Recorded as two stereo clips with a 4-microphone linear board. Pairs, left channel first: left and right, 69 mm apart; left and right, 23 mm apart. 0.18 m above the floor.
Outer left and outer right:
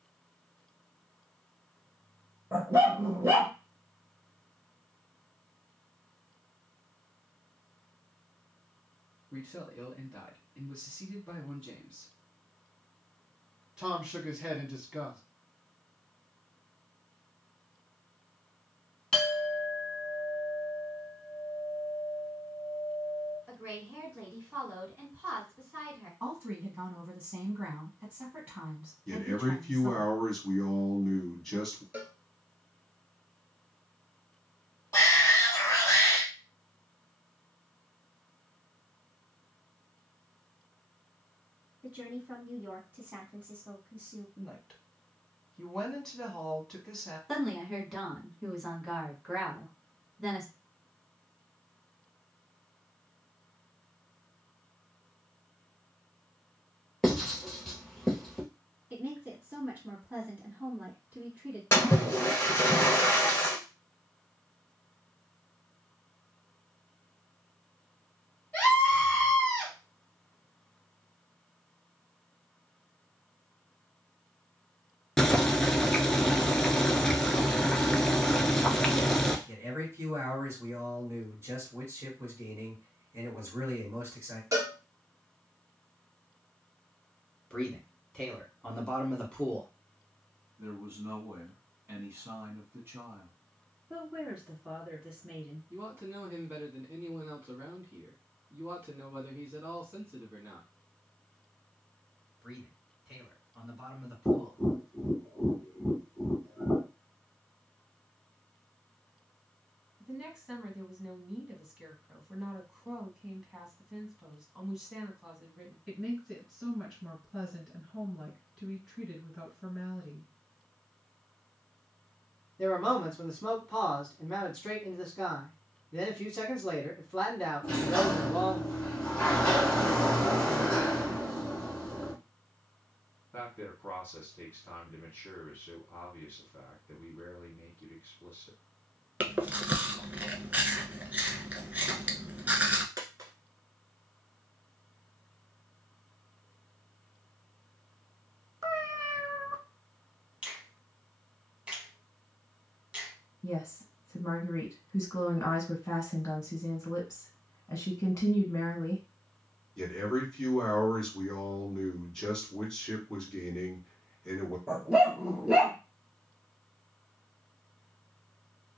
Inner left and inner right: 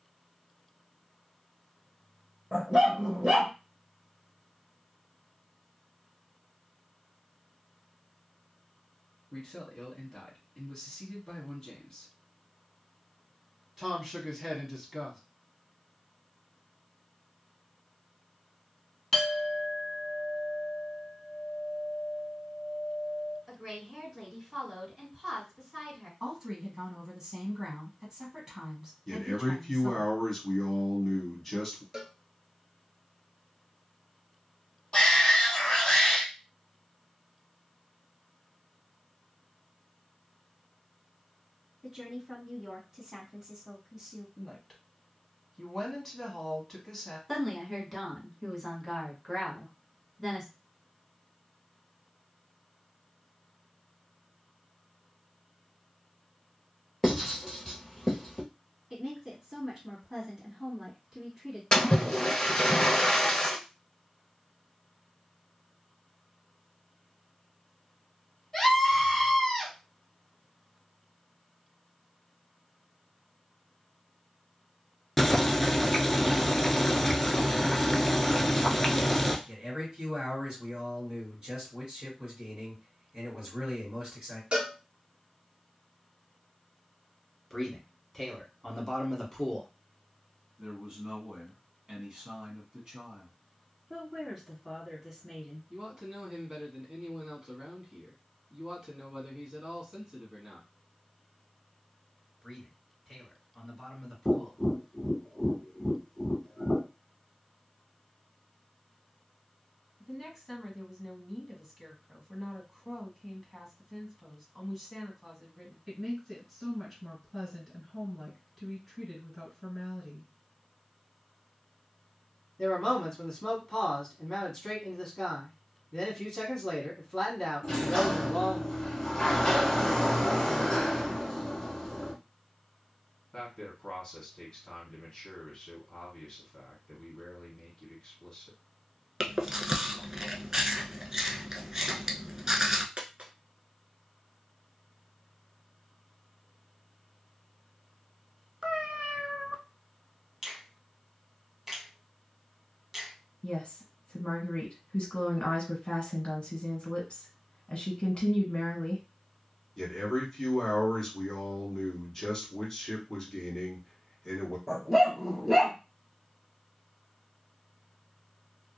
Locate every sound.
2.5 s a dog barking: 35° right (ahead or behind), 1.2 m
9.3 s a man speaking: 15° left (ahead or behind), 1.0 m
13.8 s a man speaking: 10° right (ahead or behind), 1.1 m
19.1 s a clink: 10° left (ahead or behind), 0.9 m
23.5 s a woman speaking: 25° right (ahead or behind), 1.9 m
26.2 s a woman speaking: 20° right (ahead or behind), 1.0 m
29.1 s a man speaking: 5° left (ahead or behind), 1.1 m
31.9 s a cowbell: 25° right (ahead or behind), 0.6 m
34.9 s a shout: 35° left (ahead or behind), 1.4 m
41.8 s a woman speaking: 25° right (ahead or behind), 1.4 m
44.4 s a woman speaking: 5° left (ahead or behind), 1.0 m
47.3 s a woman speaking: centre (ahead or behind), 1.5 m
57.0 s writing: centre (ahead or behind), 1.2 m
58.9 s a woman speaking: 20° right (ahead or behind), 1.6 m
61.7 s a splash: 40° left (ahead or behind), 1.3 m
68.5 s a scream: 20° left (ahead or behind), 1.5 m
75.2 s boiling: 10° left (ahead or behind), 0.5 m
79.5 s a man speaking: 40° right (ahead or behind), 2 m
84.5 s a cowbell: 45° right (ahead or behind), 1.5 m
87.5 s a man speaking: 15° left (ahead or behind), 1.2 m
90.6 s a man speaking: 35° right (ahead or behind), 1.4 m
93.9 s a woman speaking: 10° right (ahead or behind), 1.2 m
95.7 s a man speaking: 30° right (ahead or behind), 1.3 m
102.4 s a man speaking: 10° right (ahead or behind), 1.9 m
104.2 s tapping: 20° left (ahead or behind), 1.7 m
110.0 s a woman speaking: 10° right (ahead or behind), 1.0 m
115.9 s a woman speaking: centre (ahead or behind), 1.7 m
122.6 s a man speaking: 10° left (ahead or behind), 1.2 m
127.6 s a sliding door: 20° left (ahead or behind), 1.4 m
133.3 s a man speaking: 30° left (ahead or behind), 1.5 m
139.2 s chewing: 25° right (ahead or behind), 0.5 m
143.0 s a dropped coin: 60° right (ahead or behind), 0.9 m
148.6 s a cat meowing: 55° right (ahead or behind), 0.7 m
150.4 s a finger snap: 15° right (ahead or behind), 0.8 m
153.4 s a woman speaking: 40° left (ahead or behind), 1.2 m
159.8 s a man speaking: 10° left (ahead or behind), 1.3 m
164.7 s a dog barking: 10° right (ahead or behind), 0.9 m